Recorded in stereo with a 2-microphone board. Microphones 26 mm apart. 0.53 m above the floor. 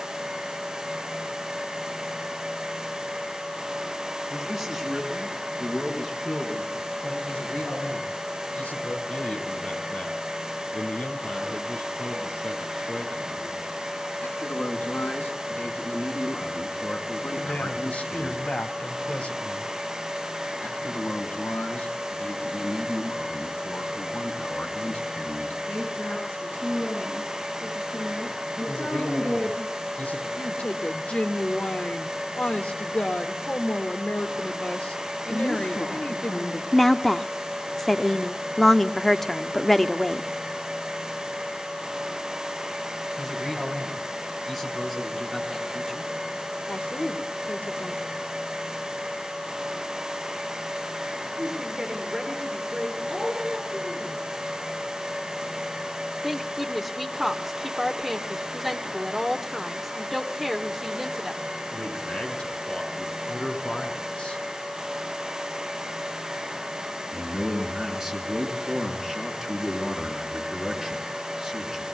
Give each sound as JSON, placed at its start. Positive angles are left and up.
{"t": 4.3, "sound": "a man speaking", "side_deg": -10, "distance_m": 6.0}
{"t": 7.3, "sound": "a man speaking", "side_deg": 65, "distance_m": 7.0}
{"t": 9.1, "sound": "a man speaking", "side_deg": 50, "distance_m": 6.0}
{"t": 14.2, "sound": "a man speaking", "side_deg": 80, "distance_m": 5.5}
{"t": 17.4, "sound": "a man speaking", "side_deg": 55, "distance_m": 4.0}
{"t": 20.6, "sound": "a man speaking", "side_deg": 75, "distance_m": 4.0}
{"t": 25.7, "sound": "a woman speaking", "side_deg": 50, "distance_m": 8.0}
{"t": 28.7, "sound": "a man speaking", "side_deg": 60, "distance_m": 9.0}
{"t": 30.4, "sound": "a woman speaking", "side_deg": 50, "distance_m": 1.7}
{"t": 35.3, "sound": "a woman speaking", "side_deg": 75, "distance_m": 7.0}
{"t": 36.7, "sound": "a woman speaking", "side_deg": 5, "distance_m": 0.9}
{"t": 43.2, "sound": "a man speaking", "side_deg": 10, "distance_m": 5.5}
{"t": 46.7, "sound": "a woman speaking", "side_deg": 50, "distance_m": 2.0}
{"t": 51.4, "sound": "a woman speaking", "side_deg": -10, "distance_m": 7.0}
{"t": 56.2, "sound": "a woman speaking", "side_deg": -10, "distance_m": 1.4}
{"t": 61.7, "sound": "a man speaking", "side_deg": 35, "distance_m": 7.0}
{"t": 67.1, "sound": "a man speaking", "side_deg": -5, "distance_m": 5.5}